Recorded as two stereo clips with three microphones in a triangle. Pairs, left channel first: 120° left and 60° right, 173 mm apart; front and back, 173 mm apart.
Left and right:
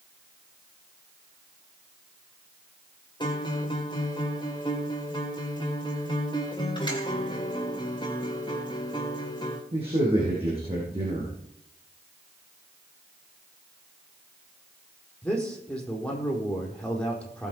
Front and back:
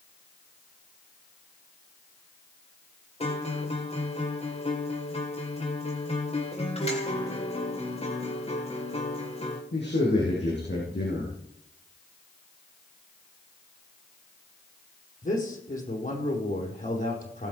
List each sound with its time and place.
3.2 s a guitar: 55° left, 2.5 m
9.7 s a man speaking: straight ahead, 4.5 m
15.2 s a man speaking: 35° left, 4.5 m